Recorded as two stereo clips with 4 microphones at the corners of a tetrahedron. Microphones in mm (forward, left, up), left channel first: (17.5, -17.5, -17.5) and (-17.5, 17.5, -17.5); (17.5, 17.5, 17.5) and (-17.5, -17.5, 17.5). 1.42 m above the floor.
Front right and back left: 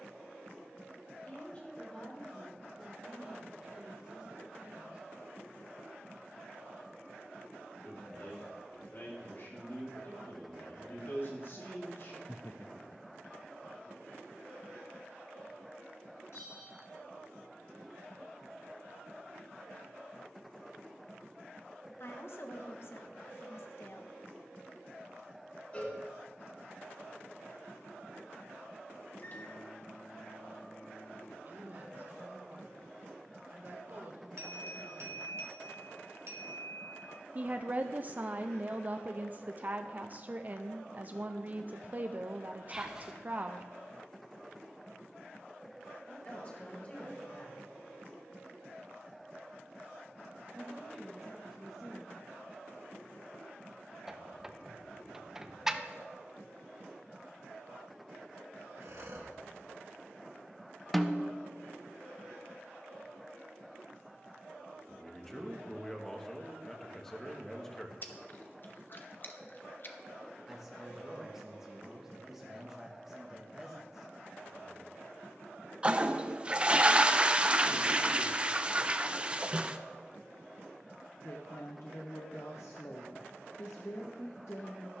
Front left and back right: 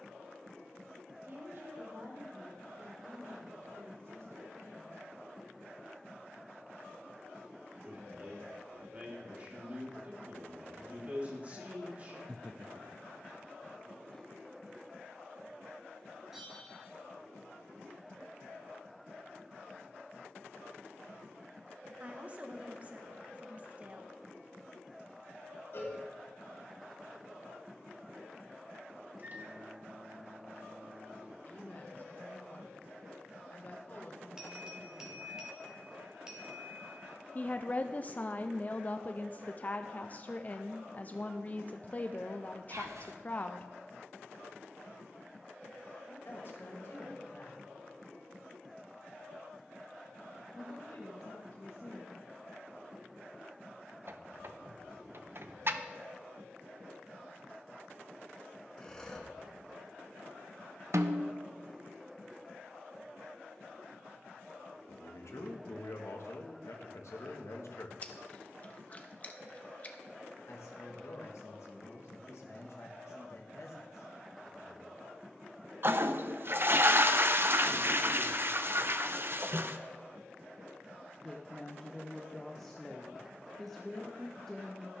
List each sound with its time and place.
1.2 s a woman speaking: 100° right, 5.5 m; by 5.0 s 160° right, 6 m
7.8 s a man speaking: 75° right, 3.5 m
12.3 s laughter: 30° right, 0.7 m
16.3 s a bell: 55° right, 5 m
22.0 s a woman speaking: 75° right, 1.2 m
25.7 s a cowbell: 15° left, 4.5 m
29.2 s a microwave: 90° right, 1.5 m
31.5 s a woman speaking: 95° left, 1.9 m
34.4 s a bell: 150° left, 2.5 m
37.4 s a woman speaking: 95° left, 0.6 m
42.7 s whispering: 150° right, 0.7 m
46.1 s a woman speaking: 10° left, 4 m
50.5 s a woman speaking: 40° left, 1.5 m
54.1 s a squeak: 145° right, 0.6 m
58.8 s breathing: 120° left, 1.6 m
60.9 s a snare drum: 130° right, 0.6 m
64.9 s a man speaking: 40° left, 1.4 m
68.0 s chewing: 5° right, 1.0 m
70.5 s a man speaking: 55° left, 1.5 m
75.8 s a toilet flushing: 160° right, 0.5 m
81.2 s a woman speaking: 35° right, 0.9 m